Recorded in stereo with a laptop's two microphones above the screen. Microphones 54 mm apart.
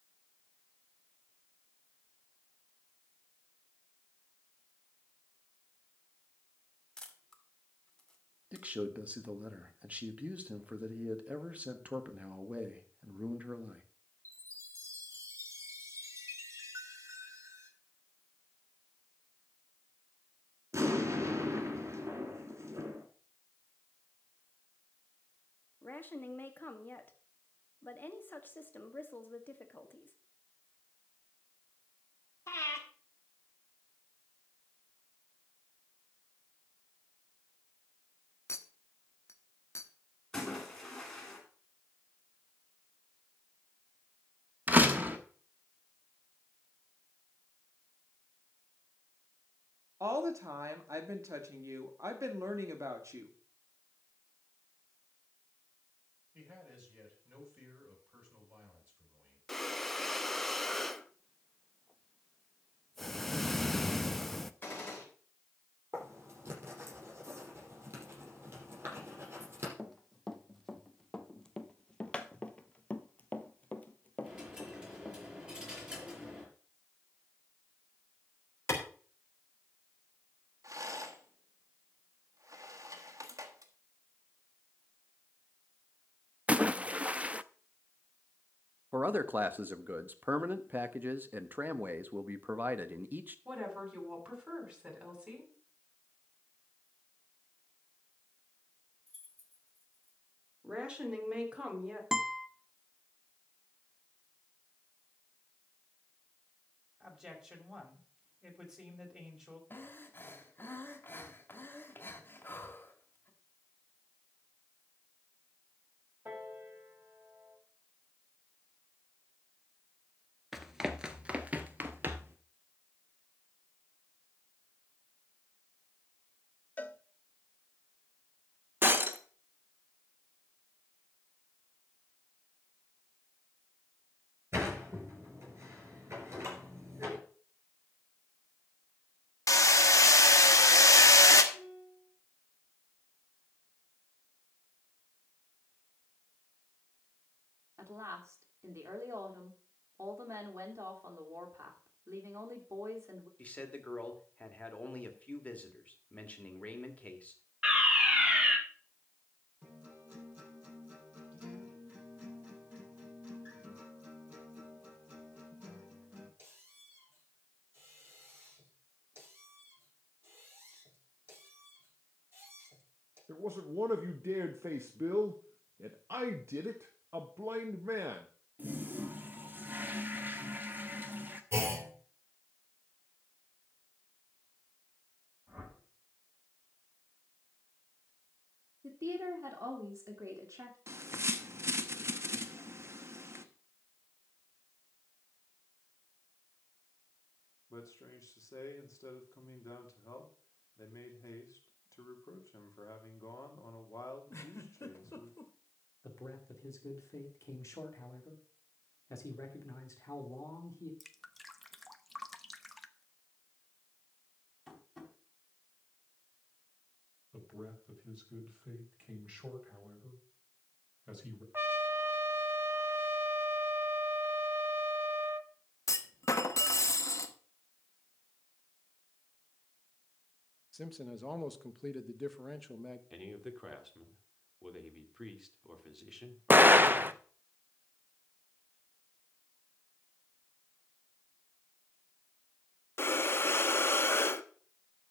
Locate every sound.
7.0 s a camera shutter: 15° left (ahead or behind), 2 m
8.5 s a man speaking: 25° right (ahead or behind), 1.7 m
14.2 s a chime: 60° right (ahead or behind), 2.5 m
20.7 s an explosion: 55° right (ahead or behind), 2.5 m
25.8 s a woman speaking: 35° left (ahead or behind), 1.9 m
32.5 s breathing: 55° left (ahead or behind), 1.8 m
38.5 s a clink: 55° left (ahead or behind), 0.8 m
40.3 s a splash: 10° left (ahead or behind), 3 m
44.7 s a door slam: 35° right (ahead or behind), 1.1 m
50.0 s a woman speaking: 65° right (ahead or behind), 2 m
56.3 s a man speaking: 30° right (ahead or behind), 7.5 m
59.5 s breathing: 5° left (ahead or behind), 0.8 m
64.6 s a gunshot: 35° left (ahead or behind), 3.5 m
65.9 s writing: 45° right (ahead or behind), 5.5 m
69.8 s running footsteps: 5° left (ahead or behind), 1.8 m; by 75.2 s 25° left (ahead or behind), 1.6 m
74.2 s a dropped coin: 15° right (ahead or behind), 5 m
78.7 s a clap: 50° left (ahead or behind), 3.5 m
80.6 s a rattle: 80° right, 1.3 m
86.5 s a splash: 25° right (ahead or behind), 0.6 m
88.9 s a man speaking: 35° right (ahead or behind), 1.1 m
93.5 s a woman speaking: 20° right (ahead or behind), 6.5 m
99.1 s keys jangling: 25° right (ahead or behind), 6 m
100.6 s a woman speaking: 15° right (ahead or behind), 3.5 m
102.1 s a guitar: 10° right (ahead or behind), 0.7 m
107.0 s a man speaking: 10° right (ahead or behind), 4.5 m
109.7 s breathing: 40° left (ahead or behind), 2.5 m
116.2 s a piano: 30° right (ahead or behind), 4.5 m
120.5 s running footsteps: centre (ahead or behind), 1.1 m; by 122.4 s 45° right (ahead or behind), 1.4 m
126.8 s a cowbell: 30° left (ahead or behind), 0.6 m
128.8 s breaking glass: 40° right (ahead or behind), 1.0 m
134.5 s a sliding door: 55° right (ahead or behind), 6 m
139.5 s hammering: 80° left, 1.3 m
141.5 s a piano: 20° right (ahead or behind), 7 m
147.8 s a woman speaking: 60° right (ahead or behind), 3 m
153.4 s a man speaking: 30° left (ahead or behind), 2.5 m
157.6 s a fire alarm: 15° right (ahead or behind), 1.8 m
159.6 s a guitar: 30° right (ahead or behind), 5.5 m
166.4 s a squeak: 40° right (ahead or behind), 6 m
173.3 s a man speaking: 55° right (ahead or behind), 1.0 m
178.6 s a toilet flushing: 35° right (ahead or behind), 1.3 m
181.5 s a clunk: 50° right (ahead or behind), 4 m
185.5 s a whoosh: 35° right (ahead or behind), 7 m
188.8 s a woman speaking: 60° right (ahead or behind), 2.5 m
190.9 s a bird: 55° right (ahead or behind), 0.8 m
197.7 s a man speaking: 75° left (ahead or behind), 2.5 m
204.3 s a giggle: 55° left (ahead or behind), 1.3 m
206.0 s a man speaking: 65° left (ahead or behind), 2 m
211.0 s dripping: 5° left (ahead or behind), 1.0 m
214.7 s tapping: 5° right (ahead or behind), 4 m
217.3 s a man speaking: 20° right (ahead or behind), 4.5 m
221.5 s a trumpet: 45° right (ahead or behind), 0.7 m
225.9 s a clunk: 70° left (ahead or behind), 1.1 m
230.7 s a man speaking: centre (ahead or behind), 1.3 m
233.1 s a man speaking: 5° right (ahead or behind), 2 m
236.5 s an explosion: 40° right (ahead or behind), 0.6 m
243.0 s breathing: 45° left (ahead or behind), 0.6 m